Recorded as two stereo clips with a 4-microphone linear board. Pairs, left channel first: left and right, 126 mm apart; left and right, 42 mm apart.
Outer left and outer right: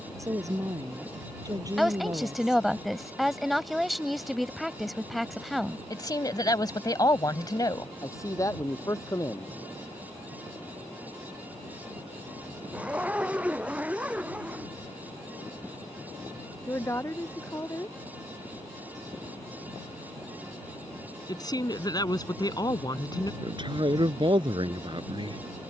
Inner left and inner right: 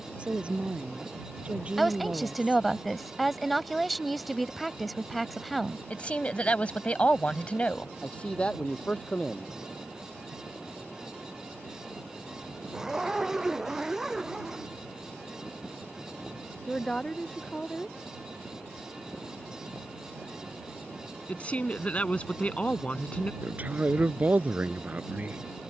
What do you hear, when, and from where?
0.2 s a woman speaking: 25° right (ahead or behind); by 2.6 s 30° right (ahead or behind)
1.8 s a woman speaking: centre (ahead or behind)
5.9 s a woman speaking: 30° left (ahead or behind)
8.0 s a man speaking: 25° left (ahead or behind)
12.7 s a zipper: 10° right (ahead or behind)
16.7 s a woman speaking: 20° left (ahead or behind)
21.3 s a woman speaking: 30° left (ahead or behind)
23.4 s a man speaking: 40° right (ahead or behind)